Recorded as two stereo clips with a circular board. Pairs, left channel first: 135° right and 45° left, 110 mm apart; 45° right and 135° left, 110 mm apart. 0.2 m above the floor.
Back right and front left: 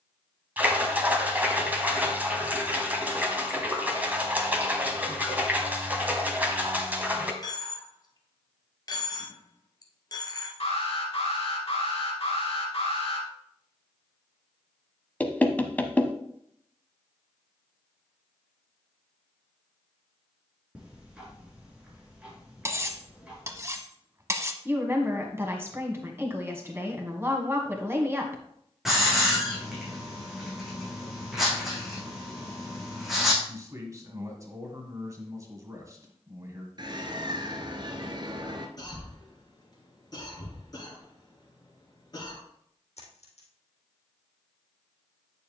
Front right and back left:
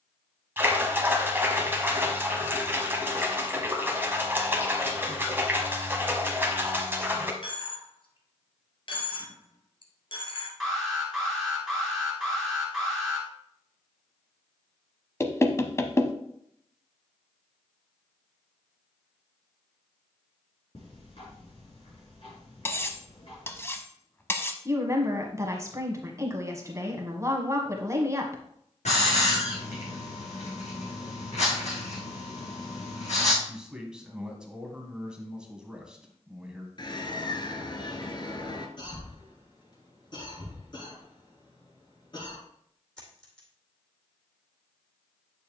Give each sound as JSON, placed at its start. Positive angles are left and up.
{"t": 0.6, "sound": "a splash", "azimuth_deg": 95, "distance_m": 1.2}
{"t": 7.4, "sound": "a dropped coin", "azimuth_deg": -85, "distance_m": 1.7}
{"t": 10.6, "sound": "an alarm", "azimuth_deg": -130, "distance_m": 3.0}
{"t": 15.2, "sound": "knocking", "azimuth_deg": -75, "distance_m": 0.7}
{"t": 20.8, "sound": "ticking", "azimuth_deg": -30, "distance_m": 3.5}
{"t": 22.6, "sound": "cutlery clinking", "azimuth_deg": 5, "distance_m": 0.8}
{"t": 24.6, "sound": "a woman speaking", "azimuth_deg": 95, "distance_m": 1.7}
{"t": 28.9, "sound": "a hiss", "azimuth_deg": -40, "distance_m": 3.0}
{"t": 33.4, "sound": "a man speaking", "azimuth_deg": 60, "distance_m": 1.7}
{"t": 36.8, "sound": "a bird", "azimuth_deg": 0, "distance_m": 1.0}
{"t": 38.8, "sound": "a cough", "azimuth_deg": -85, "distance_m": 3.5}
{"t": 43.0, "sound": "a dropped coin", "azimuth_deg": -125, "distance_m": 3.0}